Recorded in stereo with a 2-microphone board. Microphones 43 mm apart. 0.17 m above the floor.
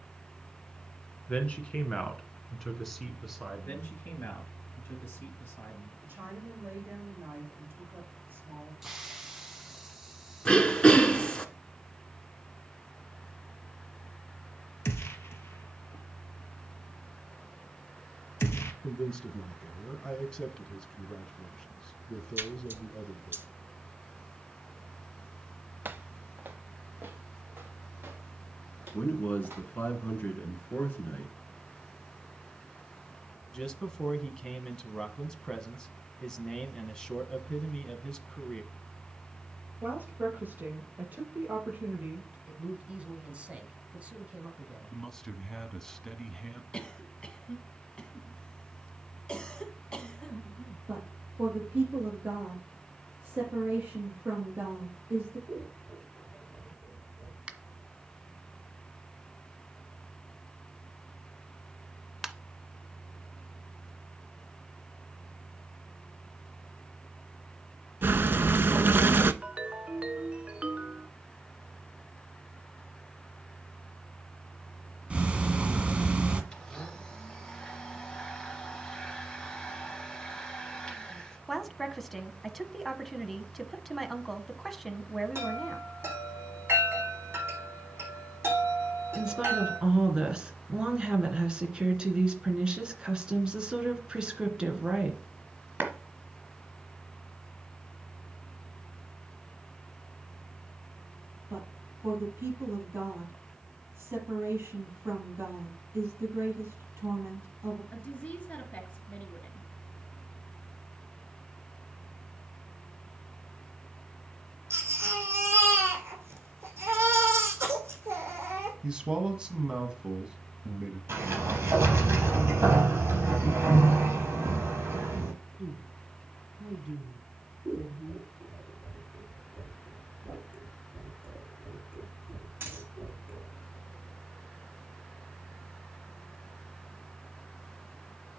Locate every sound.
1.3 s a man speaking: 35° left (ahead or behind), 1.9 m; by 3.9 s 10° right (ahead or behind), 2 m
3.6 s a man speaking: 60° left (ahead or behind), 2.5 m
6.0 s a woman speaking: 50° right (ahead or behind), 6.5 m
8.8 s a hiss: 5° right (ahead or behind), 1.7 m
10.4 s throat clearing: 25° left (ahead or behind), 1.3 m
14.8 s a gunshot: 70° left (ahead or behind), 1.3 m
18.8 s a man speaking: 20° left (ahead or behind), 1.1 m
22.4 s a splash: 60° right (ahead or behind), 1.1 m
25.9 s footsteps: 50° right (ahead or behind), 0.7 m; by 29.6 s 55° right (ahead or behind), 6 m
28.9 s a man speaking: 50° left (ahead or behind), 1.9 m
33.5 s a man speaking: 20° left (ahead or behind), 1.0 m
39.8 s a woman speaking: 40° right (ahead or behind), 3.5 m
42.5 s a man speaking: 30° right (ahead or behind), 1.6 m
44.9 s a man speaking: 10° left (ahead or behind), 1.0 m
46.7 s a cough: 25° left (ahead or behind), 1.3 m
50.9 s a woman speaking: 45° right (ahead or behind), 3.5 m
55.5 s scissors: 50° right (ahead or behind), 2.5 m
57.5 s a finger snap: 25° right (ahead or behind), 1.4 m
62.2 s a ringtone: 5° right (ahead or behind), 0.7 m
68.0 s breathing: 55° right (ahead or behind), 0.6 m
69.4 s a ringtone: 25° right (ahead or behind), 0.7 m
75.1 s ticking: 25° right (ahead or behind), 1.8 m
76.5 s a blender: 20° left (ahead or behind), 2.5 m
81.5 s a woman speaking: 5° left (ahead or behind), 1.0 m
85.3 s a chime: 65° right (ahead or behind), 6 m
89.2 s a woman speaking: 15° right (ahead or behind), 2.5 m
95.8 s a clap: 50° right (ahead or behind), 2.0 m
101.5 s a woman speaking: 70° right (ahead or behind), 5.5 m
107.9 s a woman speaking: 35° left (ahead or behind), 2.5 m
114.7 s a baby crying: 70° right (ahead or behind), 4 m
118.8 s a man speaking: 20° right (ahead or behind), 1.2 m
121.1 s a sliding door: 70° right (ahead or behind), 4.5 m
125.6 s a woman speaking: 25° right (ahead or behind), 2.5 m
127.7 s scissors: 40° right (ahead or behind), 1.5 m
132.6 s a dropped coin: 55° right (ahead or behind), 5.5 m